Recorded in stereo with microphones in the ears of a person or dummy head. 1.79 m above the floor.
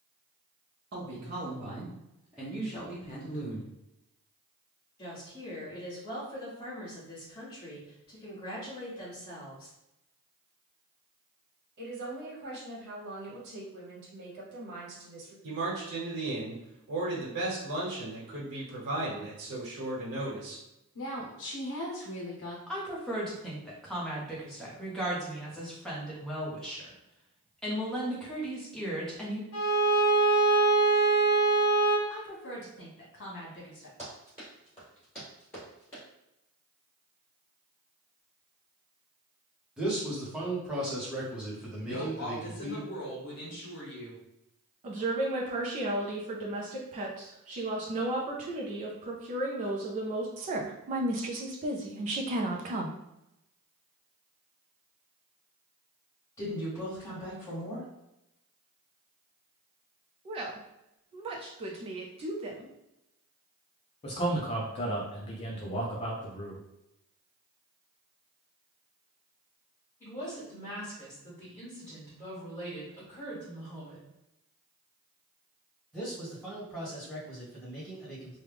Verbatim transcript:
I'll be Columbine, and you shall be Pantaloon. He marched into the inn, ordered the best luncheon that could be provided at so short a notice. and will lend a courteous ear to any. I prefer to think that Comrade Bickerstaff. This was the final process requisite for the making No of a office in the complete. world would ensure you. Observing my partiality for domestic pets, she lost no opportunity of procuring those of the most. Sir, my mistress is busy and she cannot come. Didn't you both come back for more? Well, much good may it do them. Raskolnikov got up and began to walk about the room. It was at Damascus that the incident above related occurred to Mahomet. This was the final process requisite for the making of a complete.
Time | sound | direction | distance
0.9 | a man speaking | 55° right (ahead or behind) | 1.1 m
5.0 | a woman speaking | 20° left (ahead or behind) | 1.4 m
11.8 | a woman speaking | 75° right (ahead or behind) | 1.3 m
15.4 | a man speaking | 80° right | 1.3 m
20.9 | a woman speaking | 70° left (ahead or behind) | 0.7 m
22.7 | a woman speaking | 5° left (ahead or behind) | 0.9 m
29.5 | a violin | 50° left (ahead or behind) | 1.2 m
32.1 | a woman speaking | 50° left (ahead or behind) | 1.8 m
34.0 | running footsteps | 15° right (ahead or behind) | 1.9 m
39.8 | a man speaking | 5° right (ahead or behind) | 1.0 m
41.9 | a woman speaking | 55° left (ahead or behind) | 1.0 m
44.8 | a woman speaking | 30° right (ahead or behind) | 0.5 m
50.4 | a woman speaking | 35° right (ahead or behind) | 0.6 m
56.4 | a woman speaking | 15° left (ahead or behind) | 1.7 m
60.2 | a woman speaking | 30° right (ahead or behind) | 0.6 m
64.0 | a man speaking | 30° left (ahead or behind) | 0.7 m
70.0 | a woman speaking | 10° left (ahead or behind) | 1.7 m
75.9 | a man speaking | 5° left (ahead or behind) | 1.8 m